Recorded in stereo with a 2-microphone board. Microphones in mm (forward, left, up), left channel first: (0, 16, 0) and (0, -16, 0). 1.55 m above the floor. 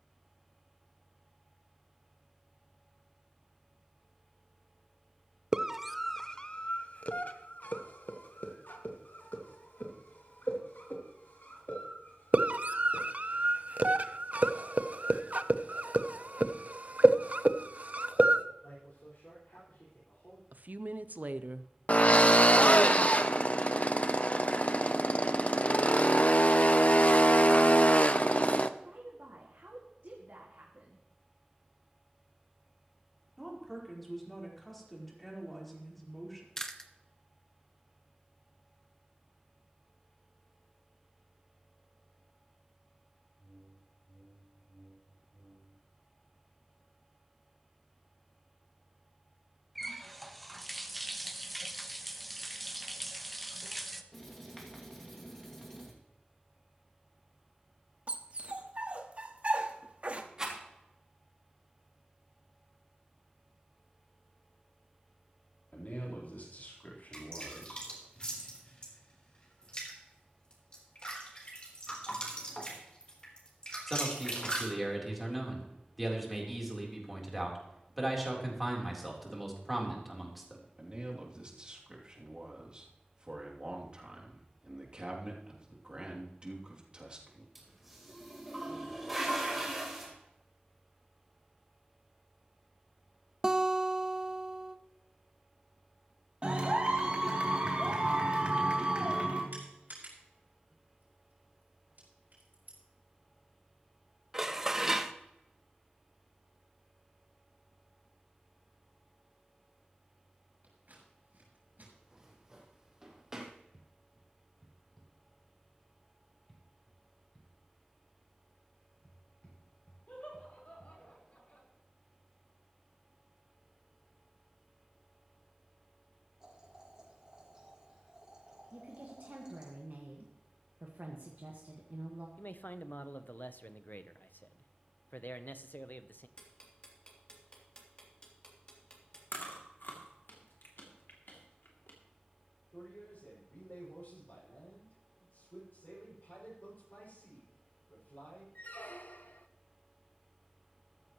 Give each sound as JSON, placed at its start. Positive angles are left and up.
{"t": 5.5, "sound": "a scream", "side_deg": -20, "distance_m": 0.7}
{"t": 12.3, "sound": "a scream", "side_deg": -50, "distance_m": 0.8}
{"t": 18.6, "sound": "a man speaking", "side_deg": 85, "distance_m": 5.0}
{"t": 20.5, "sound": "a woman speaking", "side_deg": -50, "distance_m": 0.5}
{"t": 21.9, "sound": "a drill", "side_deg": 40, "distance_m": 0.7}
{"t": 28.8, "sound": "a woman speaking", "side_deg": -75, "distance_m": 2.0}
{"t": 33.4, "sound": "a woman speaking", "side_deg": 0, "distance_m": 4.5}
{"t": 36.6, "sound": "chewing", "side_deg": 10, "distance_m": 1.0}
{"t": 43.4, "sound": "a whoosh", "side_deg": -30, "distance_m": 5.5}
{"t": 49.8, "sound": "a running tap", "side_deg": -5, "distance_m": 0.9}
{"t": 54.1, "sound": "writing", "side_deg": 5, "distance_m": 2.5}
{"t": 58.1, "sound": "a dog barking", "side_deg": -45, "distance_m": 1.2}
{"t": 60.4, "sound": "a rattle", "side_deg": -25, "distance_m": 4.0}
{"t": 65.7, "sound": "a man speaking", "side_deg": 50, "distance_m": 4.0}
{"t": 67.1, "sound": "dripping", "side_deg": 30, "distance_m": 4.0}
{"t": 73.9, "sound": "a man speaking", "side_deg": -5, "distance_m": 3.5}
{"t": 80.8, "sound": "a man speaking", "side_deg": -30, "distance_m": 3.0}
{"t": 87.5, "sound": "a toilet flushing", "side_deg": 0, "distance_m": 3.5}
{"t": 93.4, "sound": "a guitar", "side_deg": -20, "distance_m": 0.8}
{"t": 96.4, "sound": "a clap", "side_deg": -30, "distance_m": 3.0}
{"t": 99.5, "sound": "crushing", "side_deg": -55, "distance_m": 6.0}
{"t": 104.3, "sound": "dishes clattering", "side_deg": -15, "distance_m": 0.9}
{"t": 110.6, "sound": "scissors", "side_deg": -55, "distance_m": 6.5}
{"t": 112.0, "sound": "footsteps", "side_deg": -15, "distance_m": 3.5}
{"t": 113.7, "sound": "footsteps", "side_deg": -20, "distance_m": 2.5}
{"t": 120.1, "sound": "laughter", "side_deg": 45, "distance_m": 4.5}
{"t": 126.4, "sound": "boiling", "side_deg": -25, "distance_m": 4.5}
{"t": 128.7, "sound": "a woman speaking", "side_deg": -70, "distance_m": 1.7}
{"t": 132.4, "sound": "a man speaking", "side_deg": 65, "distance_m": 0.8}
{"t": 136.4, "sound": "ticking", "side_deg": 25, "distance_m": 3.0}
{"t": 139.3, "sound": "chewing", "side_deg": 80, "distance_m": 2.5}
{"t": 142.7, "sound": "a man speaking", "side_deg": 55, "distance_m": 6.5}
{"t": 148.6, "sound": "a squeak", "side_deg": 55, "distance_m": 0.8}